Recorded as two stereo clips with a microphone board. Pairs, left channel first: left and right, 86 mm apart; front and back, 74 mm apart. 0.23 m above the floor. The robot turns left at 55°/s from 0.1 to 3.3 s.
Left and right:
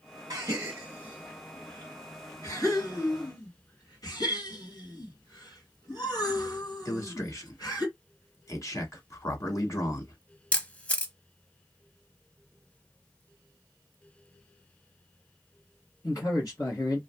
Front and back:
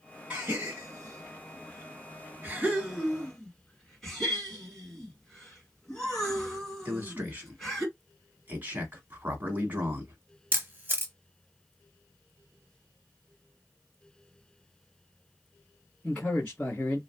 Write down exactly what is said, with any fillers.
Illustration. A check properly drawn. Encouraged by her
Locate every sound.
0.3 s a gasp: 110° right, 2.5 m; by 7.8 s 85° left, 2.5 m
6.8 s a man speaking: 125° left, 1.5 m
10.5 s a camera shutter: 150° left, 0.8 m
16.0 s a man speaking: 70° left, 1.9 m